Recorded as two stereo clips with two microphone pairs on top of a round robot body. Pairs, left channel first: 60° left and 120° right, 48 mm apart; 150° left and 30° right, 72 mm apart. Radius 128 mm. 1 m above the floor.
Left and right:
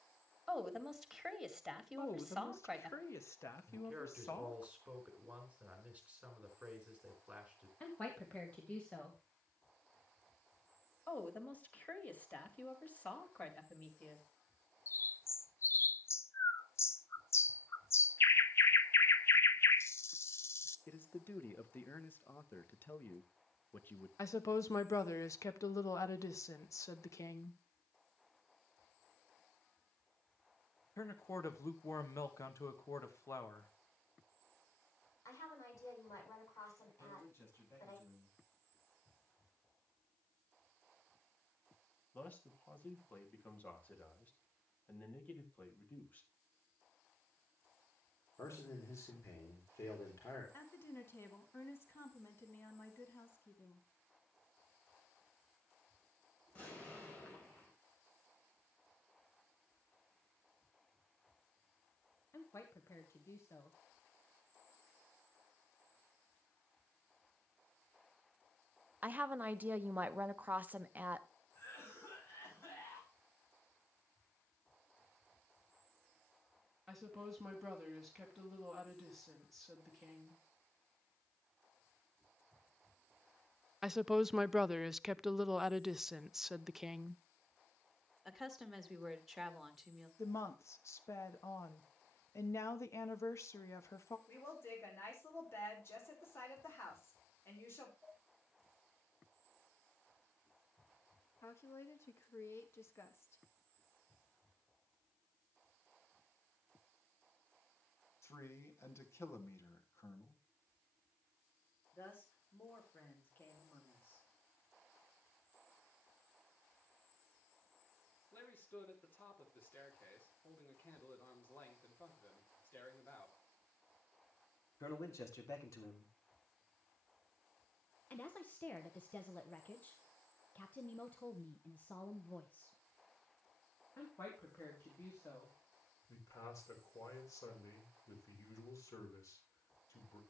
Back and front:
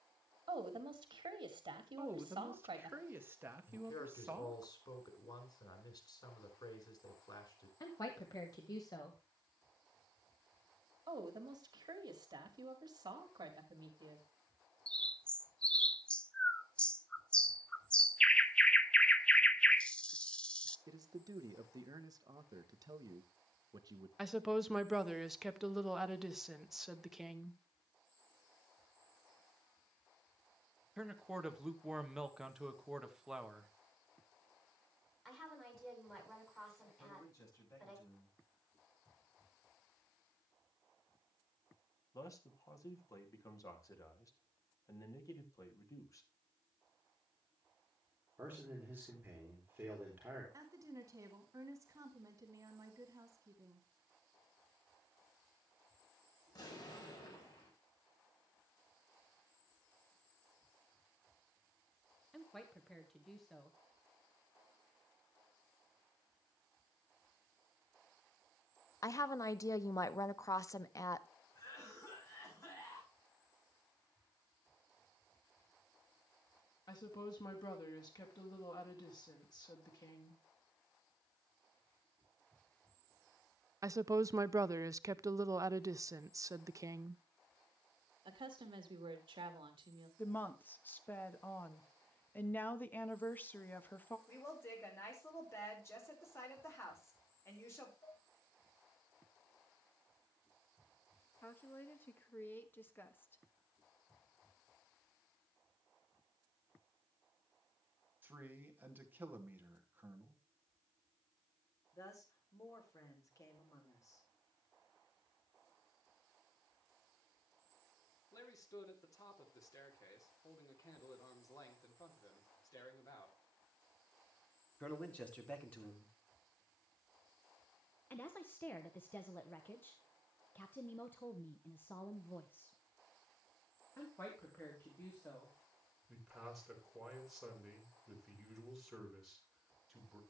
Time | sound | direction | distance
0.5 | a woman speaking | 35° right | 2 m
2.0 | a woman speaking | 35° left | 1.5 m
3.7 | a man speaking | 170° left | 4.5 m
7.8 | a woman speaking | 125° left | 1.8 m
11.1 | a woman speaking | straight ahead | 2 m
14.9 | a bird | 85° left | 0.6 m
20.9 | a man speaking | 10° left | 1.0 m
24.2 | a woman speaking | 60° left | 1.1 m
31.0 | a man speaking | 60° left | 1.6 m
35.2 | a woman speaking | 65° left | 8.5 m
37.0 | a man speaking | 105° left | 9.5 m
42.1 | a man speaking | 115° left | 2.5 m
48.4 | a man speaking | 40° left | 3 m
50.5 | a woman speaking | 20° left | 2.5 m
56.5 | an explosion | 120° left | 5 m
62.3 | a woman speaking | 70° left | 1.5 m
69.0 | a woman speaking | 175° right | 0.8 m
71.5 | a cough | 105° left | 9 m
76.9 | a woman speaking | 150° left | 2.5 m
83.8 | a woman speaking | 45° right | 0.6 m
88.2 | a woman speaking | 30° right | 1.7 m
90.2 | a woman speaking | 85° left | 1.2 m
94.3 | a woman speaking | 100° left | 5 m
98.0 | dishes clattering | 165° left | 5.5 m
101.4 | a woman speaking | 90° left | 1.5 m
108.2 | a man speaking | 40° left | 2 m
111.9 | a woman speaking | 105° left | 4 m
118.3 | a man speaking | 110° left | 3 m
124.8 | a man speaking | 80° left | 3 m
128.1 | a woman speaking | 105° left | 1.2 m
134.0 | a woman speaking | 95° left | 3 m
136.1 | a man speaking | 55° left | 4 m